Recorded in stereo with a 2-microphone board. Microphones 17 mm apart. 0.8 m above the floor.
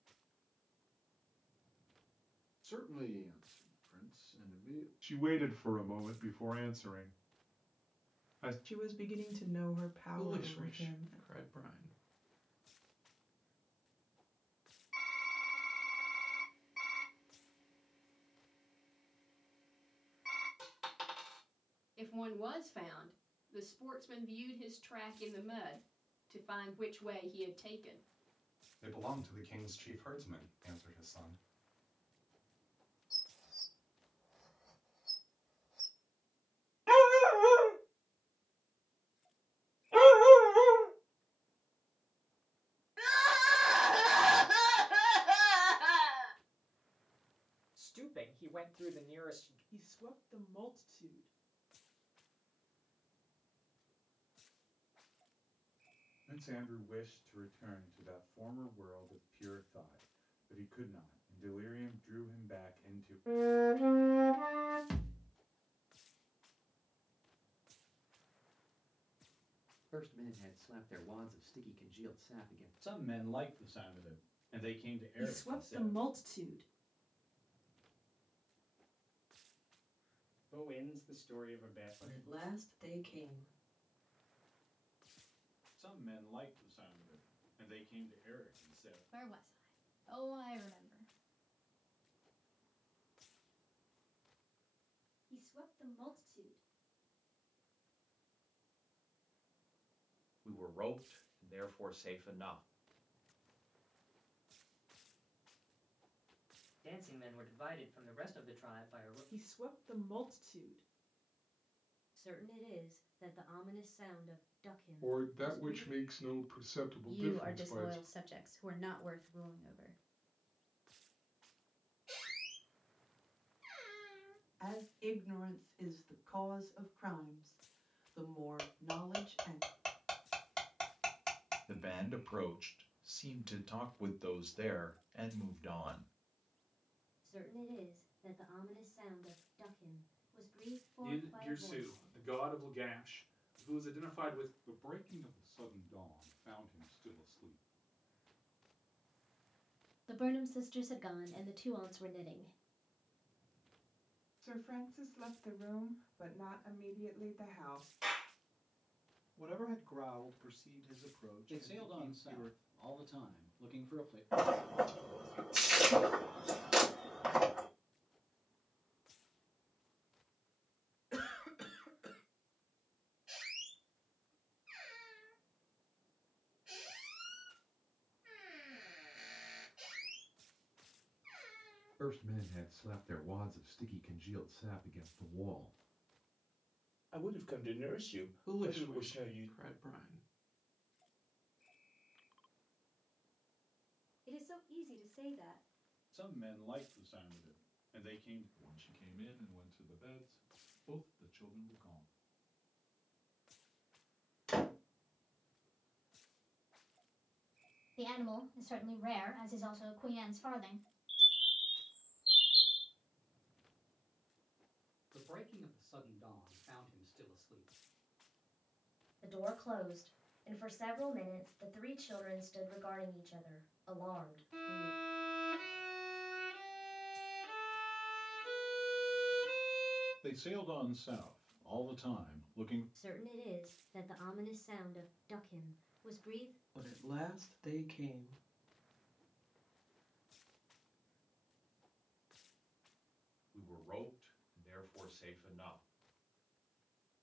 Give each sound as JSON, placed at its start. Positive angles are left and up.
{"t": 2.6, "sound": "a man speaking", "side_deg": 5, "distance_m": 0.8}
{"t": 5.0, "sound": "a man speaking", "side_deg": -40, "distance_m": 0.8}
{"t": 8.7, "sound": "a woman speaking", "side_deg": 50, "distance_m": 0.8}
{"t": 10.2, "sound": "a woman speaking", "side_deg": 45, "distance_m": 0.6}
{"t": 14.9, "sound": "typing on a keyboard", "side_deg": -15, "distance_m": 1.4}
{"t": 20.6, "sound": "a dropped coin", "side_deg": -15, "distance_m": 1.7}
{"t": 22.0, "sound": "a woman speaking", "side_deg": 0, "distance_m": 0.8}
{"t": 28.8, "sound": "a man speaking", "side_deg": 15, "distance_m": 1.6}
{"t": 33.1, "sound": "dishes clattering", "side_deg": -30, "distance_m": 1.5}
{"t": 36.9, "sound": "a dog barking", "side_deg": -50, "distance_m": 1.3}
{"t": 43.0, "sound": "crying", "side_deg": -35, "distance_m": 0.5}
{"t": 47.8, "sound": "a man speaking", "side_deg": -45, "distance_m": 1.3}
{"t": 49.7, "sound": "a woman speaking", "side_deg": 35, "distance_m": 1.0}
{"t": 56.3, "sound": "a man speaking", "side_deg": -15, "distance_m": 1.4}
{"t": 63.3, "sound": "a flute", "side_deg": -60, "distance_m": 0.6}
{"t": 64.9, "sound": "a thud", "side_deg": -10, "distance_m": 0.7}
{"t": 69.9, "sound": "a man speaking", "side_deg": -20, "distance_m": 0.6}
{"t": 72.8, "sound": "a man speaking", "side_deg": 5, "distance_m": 1.2}
{"t": 75.2, "sound": "a woman speaking", "side_deg": 15, "distance_m": 0.8}
{"t": 80.5, "sound": "a man speaking", "side_deg": 25, "distance_m": 1.4}
{"t": 82.0, "sound": "a woman speaking", "side_deg": -10, "distance_m": 2.0}
{"t": 85.8, "sound": "a man speaking", "side_deg": -40, "distance_m": 1.6}
{"t": 89.1, "sound": "a woman speaking", "side_deg": -25, "distance_m": 0.7}
{"t": 95.3, "sound": "a woman speaking", "side_deg": -5, "distance_m": 1.5}
{"t": 100.5, "sound": "a man speaking", "side_deg": -45, "distance_m": 0.6}
{"t": 106.8, "sound": "a man speaking", "side_deg": -25, "distance_m": 1.0}
{"t": 109.3, "sound": "a woman speaking", "side_deg": -45, "distance_m": 0.5}
{"t": 112.2, "sound": "a woman speaking", "side_deg": 40, "distance_m": 0.8}
{"t": 115.0, "sound": "a man speaking", "side_deg": 30, "distance_m": 0.8}
{"t": 117.1, "sound": "a woman speaking", "side_deg": 0, "distance_m": 0.6}
{"t": 122.1, "sound": "a squeak", "side_deg": -10, "distance_m": 1.7}
{"t": 124.6, "sound": "a woman speaking", "side_deg": -25, "distance_m": 1.9}
{"t": 128.6, "sound": "cutlery clinking", "side_deg": 35, "distance_m": 0.9}
{"t": 131.7, "sound": "a man speaking", "side_deg": -45, "distance_m": 0.5}
{"t": 137.2, "sound": "a woman speaking", "side_deg": -5, "distance_m": 1.4}
{"t": 141.0, "sound": "a man speaking", "side_deg": -5, "distance_m": 1.6}
{"t": 144.7, "sound": "a man speaking", "side_deg": 40, "distance_m": 1.1}
{"t": 150.1, "sound": "a woman speaking", "side_deg": -20, "distance_m": 0.5}
{"t": 154.4, "sound": "a woman speaking", "side_deg": 25, "distance_m": 1.1}
{"t": 158.0, "sound": "a clap", "side_deg": -25, "distance_m": 1.4}
{"t": 159.4, "sound": "a man speaking", "side_deg": -40, "distance_m": 0.9}
{"t": 161.5, "sound": "a man speaking", "side_deg": -55, "distance_m": 1.4}
{"t": 164.3, "sound": "a splash", "side_deg": -45, "distance_m": 1.5}
{"t": 171.1, "sound": "a cough", "side_deg": 5, "distance_m": 0.7}
{"t": 173.3, "sound": "a squeak", "side_deg": -45, "distance_m": 1.8}
{"t": 179.8, "sound": "a squeak", "side_deg": -50, "distance_m": 1.0}
{"t": 182.0, "sound": "a man speaking", "side_deg": -5, "distance_m": 2.0}
{"t": 187.1, "sound": "a man speaking", "side_deg": -15, "distance_m": 1.5}
{"t": 188.5, "sound": "a woman speaking", "side_deg": 35, "distance_m": 0.7}
{"t": 194.3, "sound": "a woman speaking", "side_deg": -5, "distance_m": 1.3}
{"t": 196.1, "sound": "a man speaking", "side_deg": -5, "distance_m": 1.2}
{"t": 198.6, "sound": "a man speaking", "side_deg": 20, "distance_m": 0.7}
{"t": 204.5, "sound": "a door slam", "side_deg": 50, "distance_m": 1.1}
{"t": 208.0, "sound": "a woman speaking", "side_deg": -10, "distance_m": 1.9}
{"t": 211.1, "sound": "a bird", "side_deg": -40, "distance_m": 0.7}
{"t": 215.1, "sound": "a man speaking", "side_deg": -40, "distance_m": 1.3}
{"t": 219.2, "sound": "a woman speaking", "side_deg": -5, "distance_m": 1.8}
{"t": 224.5, "sound": "a violin", "side_deg": -15, "distance_m": 1.8}
{"t": 230.2, "sound": "a man speaking", "side_deg": -5, "distance_m": 0.8}
{"t": 232.9, "sound": "a woman speaking", "side_deg": 35, "distance_m": 0.6}
{"t": 236.8, "sound": "a woman speaking", "side_deg": -60, "distance_m": 0.7}
{"t": 243.5, "sound": "a man speaking", "side_deg": 10, "distance_m": 1.3}